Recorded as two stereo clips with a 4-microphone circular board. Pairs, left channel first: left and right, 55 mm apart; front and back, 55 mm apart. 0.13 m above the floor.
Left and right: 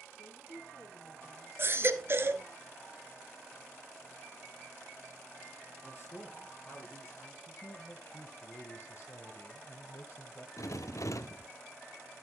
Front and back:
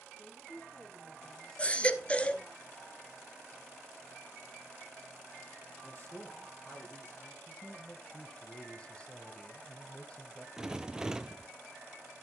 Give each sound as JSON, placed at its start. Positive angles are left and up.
{"t": 0.2, "sound": "a woman speaking", "azimuth_deg": 80, "distance_m": 3.5}
{"t": 1.6, "sound": "a baby crying", "azimuth_deg": -60, "distance_m": 0.8}
{"t": 5.8, "sound": "a man speaking", "azimuth_deg": 45, "distance_m": 5.0}
{"t": 7.5, "sound": "a man speaking", "azimuth_deg": 65, "distance_m": 3.0}
{"t": 10.6, "sound": "a rattle", "azimuth_deg": 100, "distance_m": 0.5}